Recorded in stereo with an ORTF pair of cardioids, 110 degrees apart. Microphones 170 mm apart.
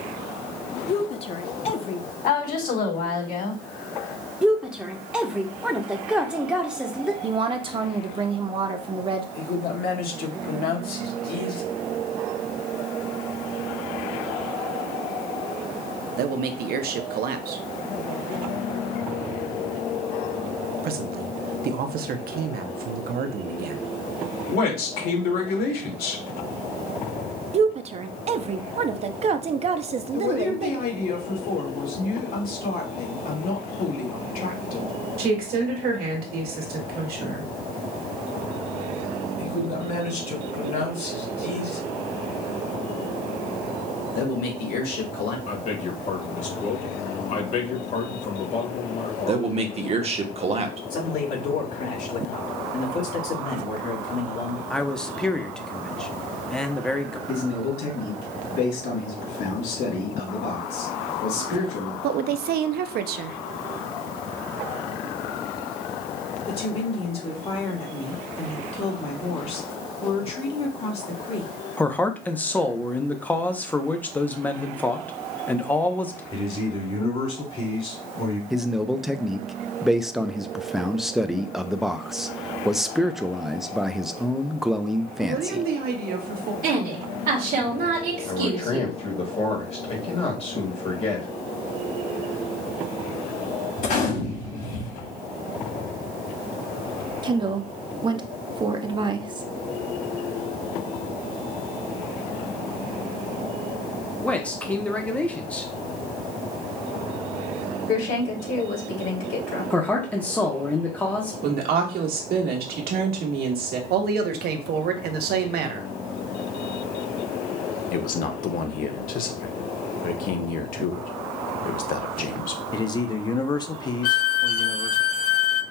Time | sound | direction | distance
0.9 | a woman speaking | 35° left | 0.8 m
2.2 | a woman speaking | 65° left | 3.5 m
4.4 | a woman speaking | 5° right | 1.2 m
7.2 | a woman speaking | 30° right | 0.9 m
9.3 | a man speaking | 60° left | 1.4 m
16.2 | a man speaking | 65° right | 0.7 m
20.8 | a man speaking | 65° right | 0.8 m
24.5 | a man speaking | 60° left | 2 m
27.5 | a woman speaking | 40° right | 0.6 m
30.1 | a woman speaking | 55° left | 1.9 m
35.2 | a woman speaking | 60° right | 1.9 m
39.4 | a man speaking | 45° left | 3 m
44.1 | a man speaking | 65° left | 1.6 m
45.5 | a man speaking | 45° left | 1.6 m
49.3 | a man speaking | 40° right | 1.0 m
50.9 | a man speaking | 60° left | 3 m
54.7 | a man speaking | 5° left | 0.6 m
57.3 | a man speaking | 70° left | 3 m
62.0 | a woman speaking | 65° right | 0.5 m
66.5 | a woman speaking | 35° left | 1.9 m
71.8 | a man speaking | 10° left | 0.7 m
76.3 | a man speaking | 35° left | 2.5 m
78.5 | a man speaking | straight ahead | 0.5 m
85.2 | a woman speaking | 60° right | 1.3 m
86.6 | a woman speaking | 60° right | 1.5 m
88.3 | a man speaking | 35° left | 1.7 m
93.8 | a gunshot | 50° left | 2.5 m
97.2 | a woman speaking | 25° right | 0.7 m
104.2 | a man speaking | 10° left | 0.7 m
107.9 | a woman speaking | 60° left | 3 m
109.7 | a man speaking | 10° left | 0.9 m
111.4 | a woman speaking | 65° right | 1.6 m
113.9 | a man speaking | 70° right | 0.9 m
117.9 | a man speaking | 55° left | 1.1 m
122.7 | a man speaking | 25° left | 0.7 m
124.0 | a violin | 65° left | 1.1 m